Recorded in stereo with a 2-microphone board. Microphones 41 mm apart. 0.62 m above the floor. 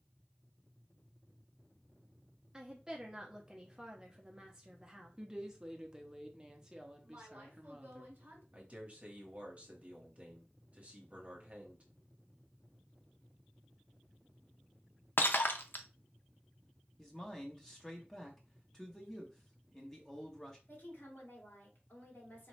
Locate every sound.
2.5 s a woman speaking: 15° right (ahead or behind), 0.6 m
5.2 s a woman speaking: 15° right (ahead or behind), 0.7 m
7.0 s a woman speaking: 50° right (ahead or behind), 1.8 m
8.5 s a man speaking: 35° right (ahead or behind), 1.0 m
15.2 s breaking glass: 55° left (ahead or behind), 0.5 m
17.0 s a man speaking: 10° left (ahead or behind), 0.8 m
20.7 s a woman speaking: 55° left (ahead or behind), 2 m